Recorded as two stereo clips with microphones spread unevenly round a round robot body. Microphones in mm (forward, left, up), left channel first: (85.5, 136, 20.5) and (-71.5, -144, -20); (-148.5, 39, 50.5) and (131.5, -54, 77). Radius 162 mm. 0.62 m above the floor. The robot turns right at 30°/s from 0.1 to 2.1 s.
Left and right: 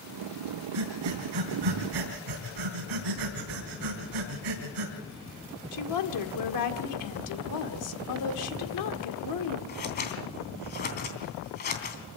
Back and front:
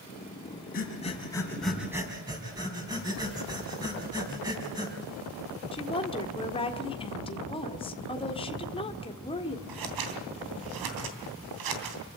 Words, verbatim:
She wondered where Raggedy Andy was, although she did not get worried about it.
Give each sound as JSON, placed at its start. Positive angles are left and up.
{"t": 0.7, "sound": "breathing", "azimuth_deg": -135, "distance_m": 3.5}
{"t": 5.7, "sound": "a woman speaking", "azimuth_deg": 95, "distance_m": 1.8}
{"t": 9.7, "sound": "scissors", "azimuth_deg": -5, "distance_m": 3.0}